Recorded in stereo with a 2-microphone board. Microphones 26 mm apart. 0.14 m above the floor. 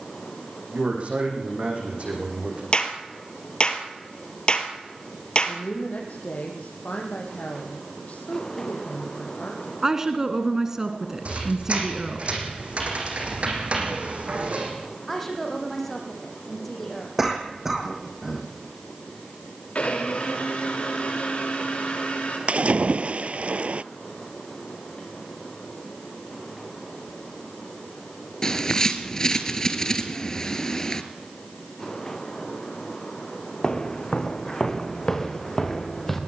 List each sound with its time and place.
0.7 s a man speaking: 60° right (ahead or behind), 8.5 m
2.7 s a clap: 35° left (ahead or behind), 2.5 m
5.5 s a woman speaking: 75° left (ahead or behind), 4.5 m
9.8 s a woman speaking: 20° right (ahead or behind), 1.5 m
11.2 s a squeak: 55° right (ahead or behind), 4.5 m
15.1 s a woman speaking: 10° left (ahead or behind), 5.5 m
17.2 s a cough: 10° right (ahead or behind), 6 m
19.8 s a blender: 55° left (ahead or behind), 9 m
22.5 s a splash: 60° right (ahead or behind), 0.5 m
28.4 s a bird: 25° left (ahead or behind), 1.7 m
33.6 s footsteps: 35° left (ahead or behind), 3 m; by 36.2 s 10° left (ahead or behind), 4 m